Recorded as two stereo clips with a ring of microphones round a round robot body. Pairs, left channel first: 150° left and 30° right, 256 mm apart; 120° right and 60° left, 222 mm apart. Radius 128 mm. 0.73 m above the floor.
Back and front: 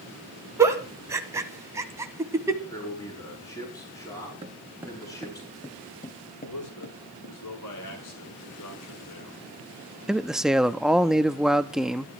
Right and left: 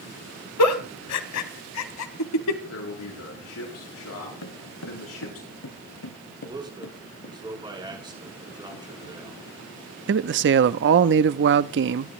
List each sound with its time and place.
0.6 s a giggle: 110° right, 1.5 m
2.7 s a man speaking: 135° right, 7.5 m
4.4 s footsteps: 105° right, 2.5 m; by 7.3 s 165° right, 2.5 m
6.4 s a man speaking: 130° left, 7.5 m
10.1 s a man speaking: 55° left, 0.6 m